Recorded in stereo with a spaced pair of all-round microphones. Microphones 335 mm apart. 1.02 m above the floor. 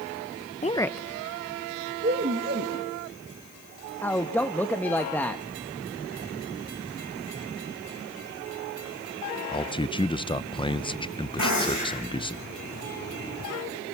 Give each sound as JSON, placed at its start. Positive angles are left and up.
{"t": 0.6, "sound": "a woman speaking", "side_deg": 20, "distance_m": 0.7}
{"t": 4.0, "sound": "a man speaking", "side_deg": 5, "distance_m": 0.9}
{"t": 9.5, "sound": "a man speaking", "side_deg": 15, "distance_m": 0.6}
{"t": 11.4, "sound": "a gunshot", "side_deg": 60, "distance_m": 6.5}